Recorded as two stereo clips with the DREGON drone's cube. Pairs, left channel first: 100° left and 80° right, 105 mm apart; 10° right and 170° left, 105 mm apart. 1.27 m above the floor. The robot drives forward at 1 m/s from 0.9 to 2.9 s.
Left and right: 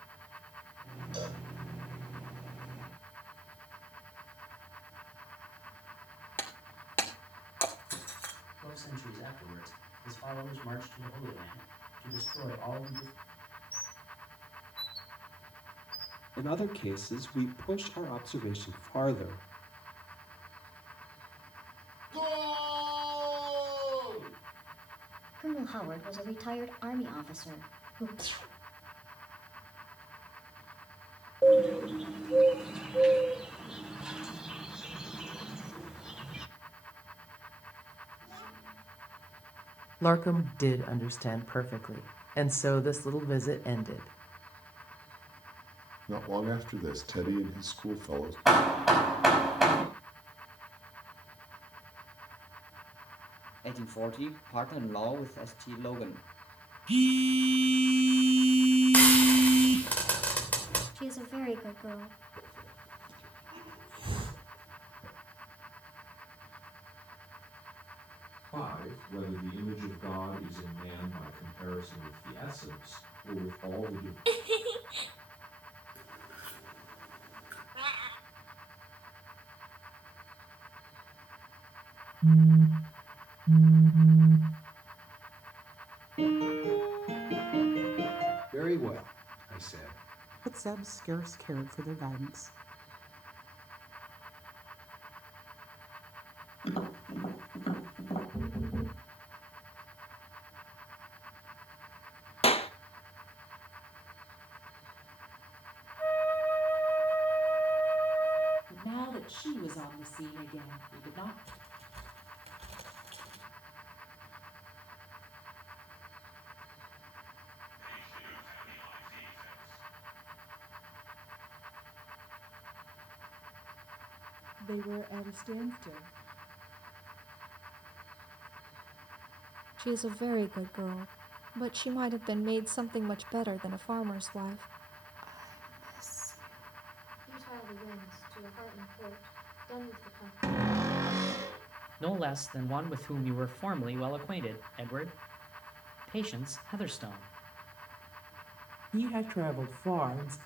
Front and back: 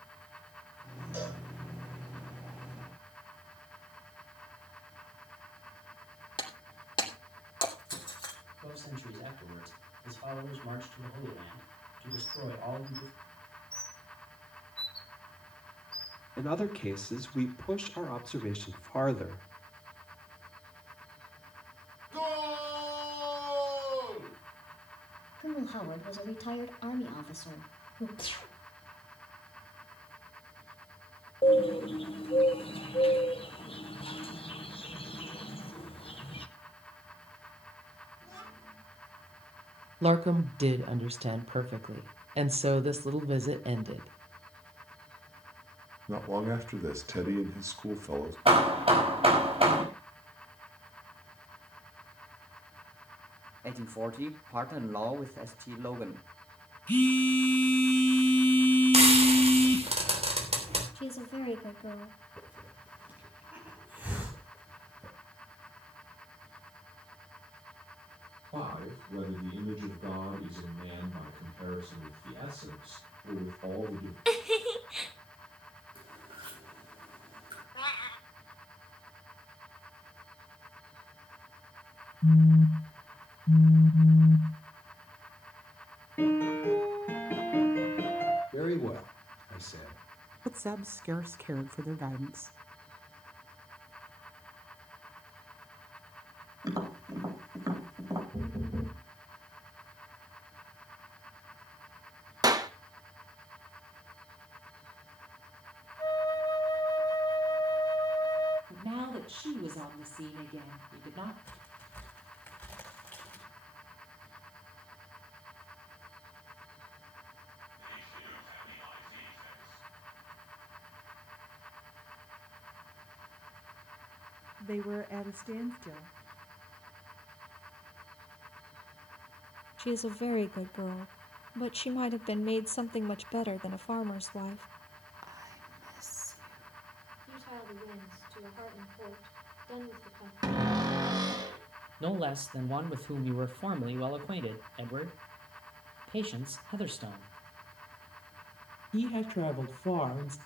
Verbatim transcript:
Twelve centuries afterwards, his followers marched to the Holy Land to destroy all of the... In other cases, we push our observation farther. Goal! Colonel Howard was a retired Army officer who... Larkham did understand perfectly, and so this little visit ended. Not long after this, Teddy and his schoolfellows... eighteen forty, partner-in-law with S T Logan. She is a very good girl. Five, whether the image of God is in man by comparison with the essence, or with all the... Very well, I said. But Zeb scarce cared for their guidance. Now that she was on the scene again, he did not... They were at a standstill. She is a very good girl, but she might have been made something much better than a farmer's wife. I miss you. Futile the winds to a Hartland port, done with the company. No less than one with whom you were formerly well acquainted, Edward. Patience Heatherstone. He had traveled far and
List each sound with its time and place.
1.1 s a cowbell: 120° right, 4.5 m; by 1.4 s 125° right, 4.5 m
6.4 s breaking glass: 30° left, 2.5 m
8.6 s a man speaking: 155° left, 9 m
12.1 s a bird: 70° left, 2.5 m
16.4 s a man speaking: 70° left, 2.5 m
22.1 s a shout: 120° right, 6.5 m
25.4 s a woman speaking: straight ahead, 2.5 m
28.2 s a gunshot: 45° right, 2.5 m
31.4 s a bird: 5° left, 1.1 m
38.2 s a child speaking: 135° right, 7 m
40.0 s a woman speaking: 165° left, 1.1 m
46.1 s a man speaking: 130° right, 1.8 m
48.5 s hammering: 170° right, 5 m
53.6 s a man speaking: 100° left, 1.8 m
56.9 s a phone buzzing: 80° right, 4 m
58.9 s frying: 175° left, 3 m
61.0 s a woman speaking: 5° left, 2 m
62.4 s a hiss: 120° right, 5 m
68.5 s a man speaking: 160° left, 8 m
74.2 s a giggle: 105° right, 1.1 m
76.0 s cutlery clinking: 155° right, 8 m
77.8 s a cat meowing: 50° right, 1.1 m
82.2 s a phone buzzing: 30° right, 0.8 m
86.2 s a piano: 80° right, 6 m
88.5 s a man speaking: straight ahead, 2.5 m
90.5 s a woman speaking: 125° right, 0.7 m
96.6 s tapping: 120° left, 3.5 m
98.3 s knocking: 165° right, 7 m
102.4 s a clap: 120° left, 0.9 m
106.0 s a flute: 35° left, 0.8 m
108.7 s a woman speaking: 140° left, 2.5 m
111.5 s a crack: 85° right, 6 m
117.8 s whispering: 155° right, 8.5 m
124.6 s a woman speaking: 120° right, 1.2 m
129.8 s a woman speaking: 35° right, 0.5 m
135.2 s whispering: 135° right, 1.5 m
137.3 s a woman speaking: 150° left, 3.5 m
140.4 s a cupboard door: 140° right, 1.6 m
142.0 s a man speaking: 160° right, 1.3 m
148.9 s a woman speaking: 10° right, 2.0 m